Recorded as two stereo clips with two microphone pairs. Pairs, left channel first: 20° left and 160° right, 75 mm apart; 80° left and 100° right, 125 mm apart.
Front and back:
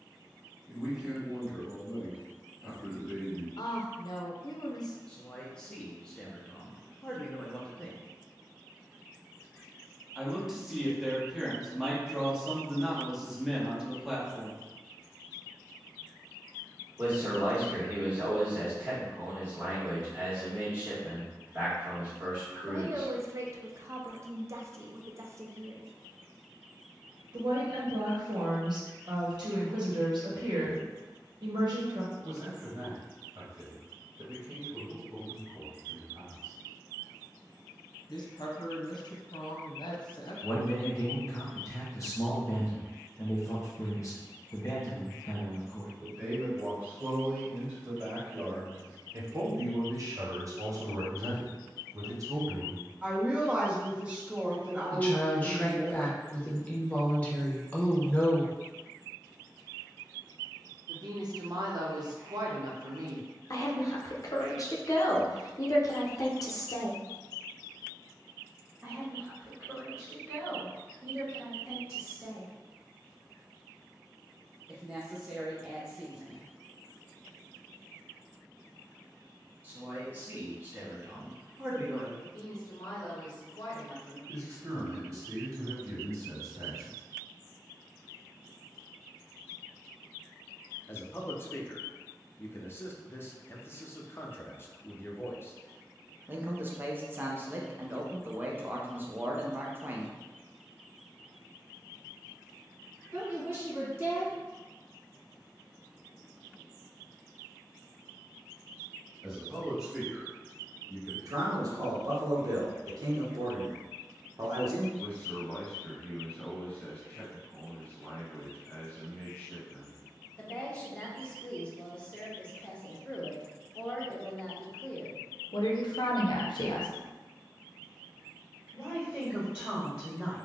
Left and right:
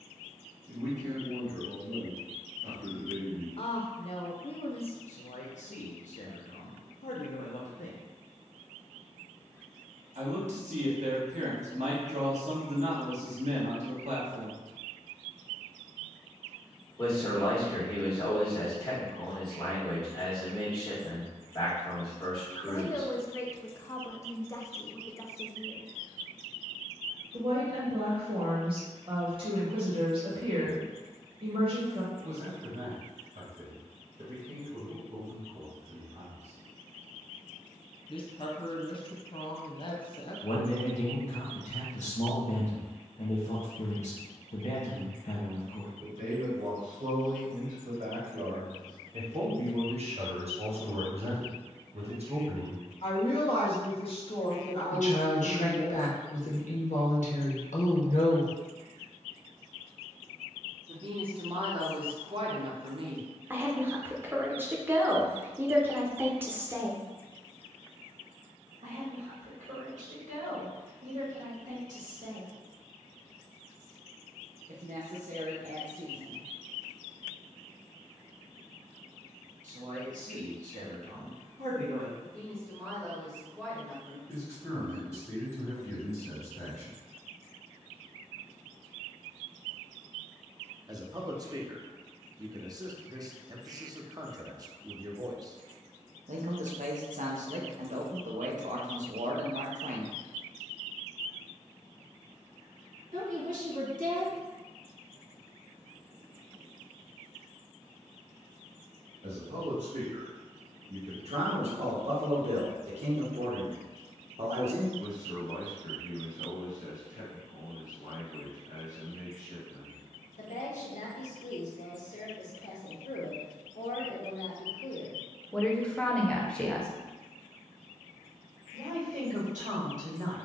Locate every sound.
0.7 s a man speaking: 85° right, 1.2 m
3.6 s a woman speaking: 45° left, 0.6 m
5.1 s a man speaking: 100° left, 0.6 m
10.2 s a man speaking: 80° right, 1.2 m
17.0 s a man speaking: 140° left, 1.3 m
22.7 s a woman speaking: 150° left, 0.6 m
27.3 s a woman speaking: 140° right, 0.9 m
32.1 s a man speaking: 110° right, 1.3 m
38.1 s a woman speaking: 35° left, 0.8 m
40.4 s a man speaking: 65° left, 0.9 m
46.0 s a man speaking: 85° right, 1.9 m
49.1 s a man speaking: 125° right, 1.1 m
53.0 s a woman speaking: 125° left, 1.0 m
54.9 s a woman speaking: 90° left, 1.0 m
60.9 s a woman speaking: 140° right, 0.7 m
63.5 s a woman speaking: 25° right, 0.7 m
68.8 s a woman speaking: 95° right, 1.5 m
74.7 s a woman speaking: 85° right, 0.6 m
79.6 s a man speaking: 100° right, 1.7 m
82.2 s a woman speaking: 25° right, 0.9 m
84.3 s a man speaking: 150° left, 1.5 m
90.9 s a man speaking: 40° right, 0.6 m
96.3 s a man speaking: 100° right, 0.7 m
103.1 s a woman speaking: 105° right, 1.6 m
109.2 s a man speaking: 80° right, 0.7 m
111.2 s a man speaking: 125° right, 0.8 m
115.0 s a man speaking: 85° left, 1.6 m
120.4 s a woman speaking: 95° left, 1.0 m
125.5 s a woman speaking: straight ahead, 0.6 m
128.7 s a woman speaking: 85° right, 1.9 m